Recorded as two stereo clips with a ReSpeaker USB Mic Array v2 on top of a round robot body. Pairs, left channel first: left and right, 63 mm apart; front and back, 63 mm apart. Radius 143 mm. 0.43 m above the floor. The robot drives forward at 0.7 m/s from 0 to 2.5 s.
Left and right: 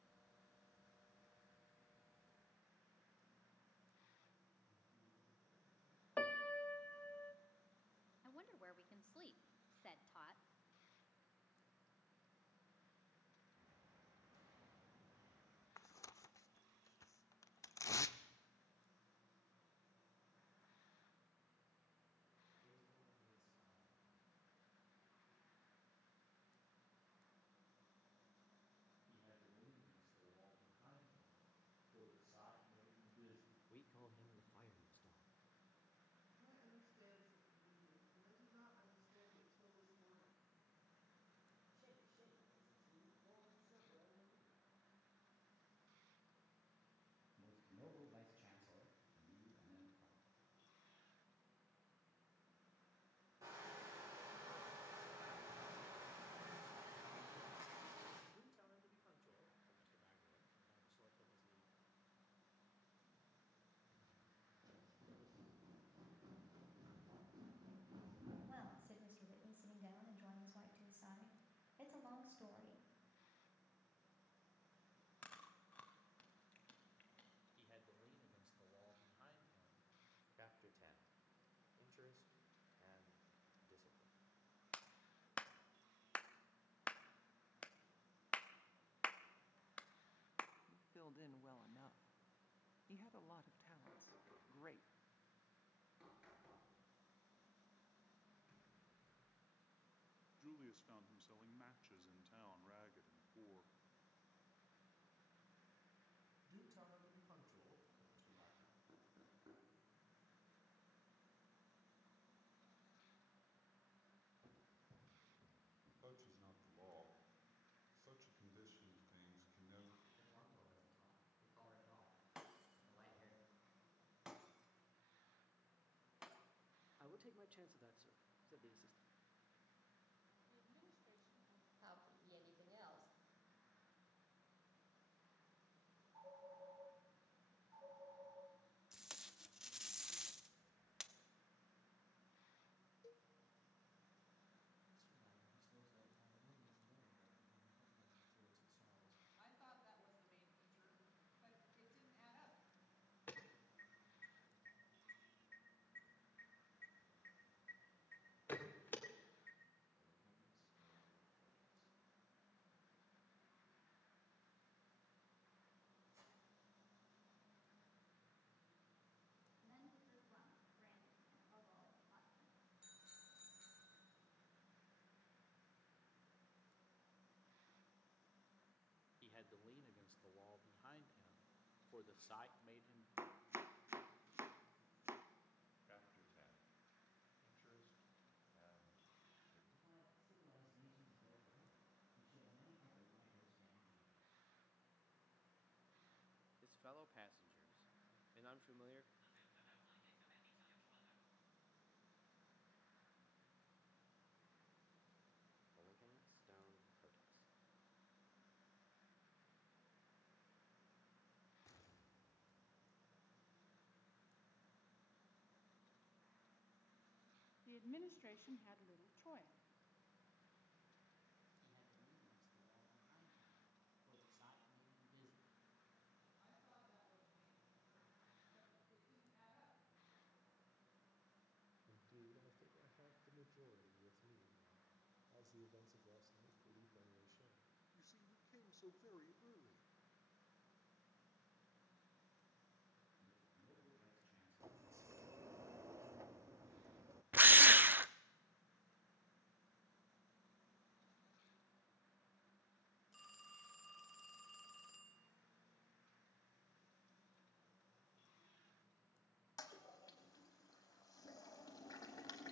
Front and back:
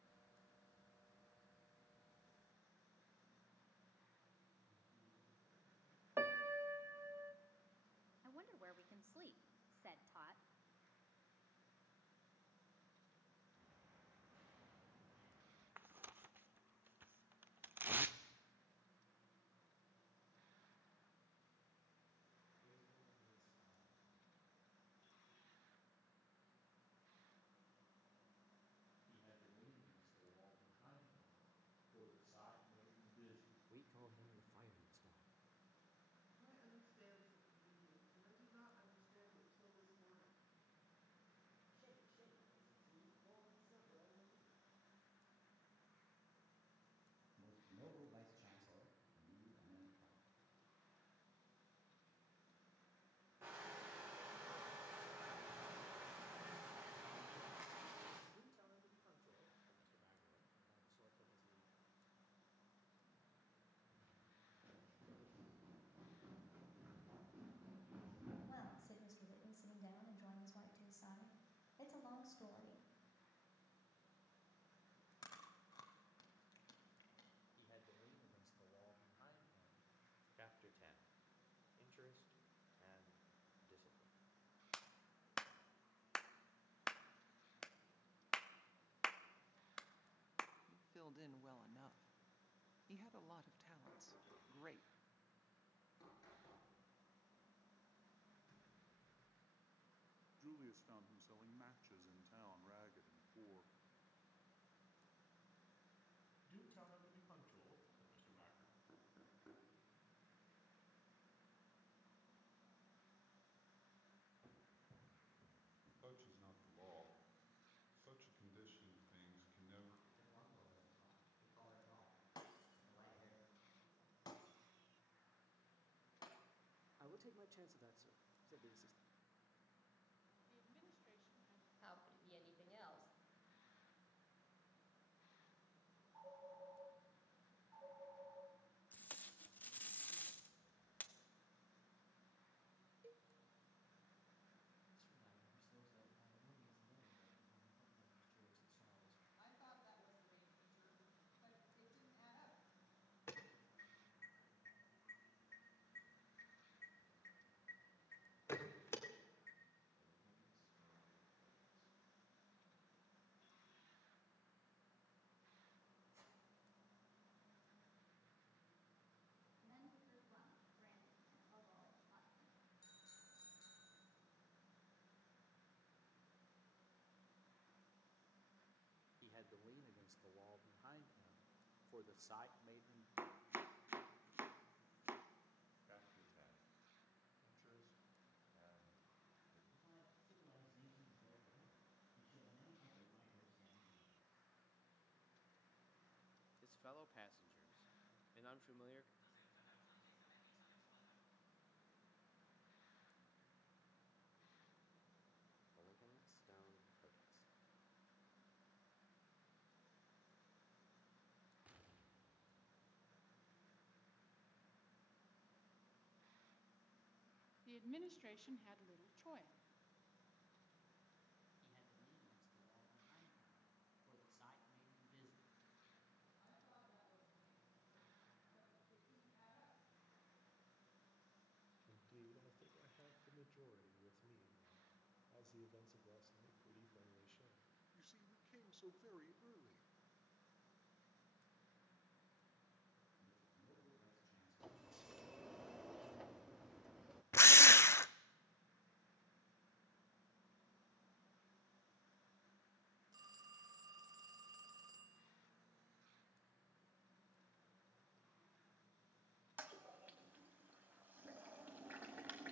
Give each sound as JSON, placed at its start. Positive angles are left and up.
{"t": 4.7, "sound": "a man speaking", "azimuth_deg": -110, "distance_m": 5.0}
{"t": 6.2, "sound": "a piano", "azimuth_deg": 150, "distance_m": 1.3}
{"t": 8.2, "sound": "a woman speaking", "azimuth_deg": 155, "distance_m": 1.4}
{"t": 13.6, "sound": "an explosion", "azimuth_deg": -120, "distance_m": 7.5}
{"t": 15.8, "sound": "tearing paper", "azimuth_deg": 125, "distance_m": 0.8}
{"t": 22.6, "sound": "a man speaking", "azimuth_deg": -10, "distance_m": 8.0}
{"t": 29.1, "sound": "a man speaking", "azimuth_deg": -60, "distance_m": 9.0}
{"t": 33.7, "sound": "a man speaking", "azimuth_deg": 150, "distance_m": 2.0}
{"t": 36.4, "sound": "a woman speaking", "azimuth_deg": -115, "distance_m": 8.5}
{"t": 41.7, "sound": "a man speaking", "azimuth_deg": -120, "distance_m": 3.5}
{"t": 47.4, "sound": "a man speaking", "azimuth_deg": -150, "distance_m": 3.5}
{"t": 53.4, "sound": "crushing", "azimuth_deg": -120, "distance_m": 9.5}
{"t": 58.3, "sound": "a man speaking", "azimuth_deg": -175, "distance_m": 2.5}
{"t": 63.9, "sound": "footsteps", "azimuth_deg": -120, "distance_m": 5.0}
{"t": 68.5, "sound": "a woman speaking", "azimuth_deg": -25, "distance_m": 5.0}
{"t": 75.2, "sound": "chewing", "azimuth_deg": 20, "distance_m": 2.0}
{"t": 77.6, "sound": "a man speaking", "azimuth_deg": -15, "distance_m": 3.0}
{"t": 80.4, "sound": "a man speaking", "azimuth_deg": -120, "distance_m": 2.5}
{"t": 84.7, "sound": "a clap", "azimuth_deg": 65, "distance_m": 1.1}
{"t": 90.7, "sound": "a woman speaking", "azimuth_deg": 95, "distance_m": 0.9}
{"t": 93.9, "sound": "knocking", "azimuth_deg": -15, "distance_m": 8.0}
{"t": 100.4, "sound": "a man speaking", "azimuth_deg": -165, "distance_m": 1.0}
{"t": 106.5, "sound": "a man speaking", "azimuth_deg": -65, "distance_m": 4.0}
{"t": 108.6, "sound": "knocking", "azimuth_deg": -80, "distance_m": 6.5}
{"t": 114.4, "sound": "footsteps", "azimuth_deg": -110, "distance_m": 4.5}
{"t": 116.0, "sound": "a man speaking", "azimuth_deg": -125, "distance_m": 3.5}
{"t": 120.1, "sound": "a man speaking", "azimuth_deg": 0, "distance_m": 9.0}
{"t": 122.3, "sound": "breaking glass", "azimuth_deg": -10, "distance_m": 1.8}
{"t": 127.0, "sound": "a man speaking", "azimuth_deg": -160, "distance_m": 1.4}
{"t": 130.5, "sound": "a woman speaking", "azimuth_deg": -95, "distance_m": 2.5}
{"t": 131.8, "sound": "a woman speaking", "azimuth_deg": -75, "distance_m": 4.0}
{"t": 136.1, "sound": "a phone ringing", "azimuth_deg": -115, "distance_m": 9.0}
{"t": 138.9, "sound": "tape being pulled", "azimuth_deg": -15, "distance_m": 1.3}
{"t": 143.0, "sound": "a cowbell", "azimuth_deg": 120, "distance_m": 0.6}
{"t": 144.9, "sound": "a man speaking", "azimuth_deg": -75, "distance_m": 4.5}
{"t": 149.4, "sound": "a woman speaking", "azimuth_deg": 5, "distance_m": 6.0}
{"t": 153.3, "sound": "an alarm", "azimuth_deg": 40, "distance_m": 2.0}
{"t": 159.9, "sound": "a man speaking", "azimuth_deg": -175, "distance_m": 5.0}
{"t": 166.1, "sound": "a whoosh", "azimuth_deg": -130, "distance_m": 5.5}
{"t": 169.6, "sound": "a woman speaking", "azimuth_deg": -145, "distance_m": 6.5}
{"t": 172.8, "sound": "a bicycle bell", "azimuth_deg": -15, "distance_m": 4.5}
{"t": 179.2, "sound": "a man speaking", "azimuth_deg": 160, "distance_m": 1.5}
{"t": 183.2, "sound": "chopping", "azimuth_deg": -130, "distance_m": 1.0}
{"t": 185.9, "sound": "a man speaking", "azimuth_deg": 155, "distance_m": 4.0}
{"t": 189.7, "sound": "a man speaking", "azimuth_deg": -65, "distance_m": 4.5}
{"t": 196.6, "sound": "a man speaking", "azimuth_deg": -50, "distance_m": 0.8}
{"t": 199.2, "sound": "whispering", "azimuth_deg": -25, "distance_m": 4.0}
{"t": 205.8, "sound": "a man speaking", "azimuth_deg": -30, "distance_m": 1.6}
{"t": 211.7, "sound": "an explosion", "azimuth_deg": 115, "distance_m": 1.2}
{"t": 217.7, "sound": "a woman speaking", "azimuth_deg": 85, "distance_m": 1.4}
{"t": 221.6, "sound": "a man speaking", "azimuth_deg": -95, "distance_m": 4.0}
{"t": 226.4, "sound": "a woman speaking", "azimuth_deg": -5, "distance_m": 6.5}
{"t": 231.9, "sound": "a man speaking", "azimuth_deg": -80, "distance_m": 2.0}
{"t": 237.9, "sound": "a man speaking", "azimuth_deg": 100, "distance_m": 1.3}
{"t": 243.2, "sound": "a man speaking", "azimuth_deg": -25, "distance_m": 6.5}
{"t": 244.6, "sound": "a sliding door", "azimuth_deg": -100, "distance_m": 0.7}
{"t": 247.3, "sound": "a drill", "azimuth_deg": -35, "distance_m": 0.5}
{"t": 253.1, "sound": "a phone ringing", "azimuth_deg": -175, "distance_m": 1.6}
{"t": 259.6, "sound": "a toilet flushing", "azimuth_deg": 120, "distance_m": 1.4}